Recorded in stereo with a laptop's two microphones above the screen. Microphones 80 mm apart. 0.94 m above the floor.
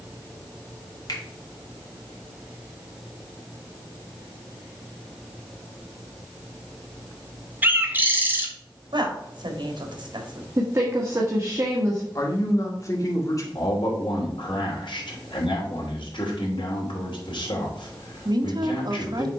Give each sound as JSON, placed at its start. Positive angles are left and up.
{"t": 1.1, "sound": "a finger snap", "side_deg": 60, "distance_m": 2.5}
{"t": 7.6, "sound": "a bird", "side_deg": -20, "distance_m": 1.4}
{"t": 8.9, "sound": "a woman speaking", "side_deg": -65, "distance_m": 1.8}
{"t": 10.6, "sound": "a woman speaking", "side_deg": -35, "distance_m": 1.5}
{"t": 12.2, "sound": "a man speaking", "side_deg": 45, "distance_m": 2.0}
{"t": 13.6, "sound": "a man speaking", "side_deg": 80, "distance_m": 2.5}
{"t": 18.2, "sound": "a woman speaking", "side_deg": -60, "distance_m": 1.0}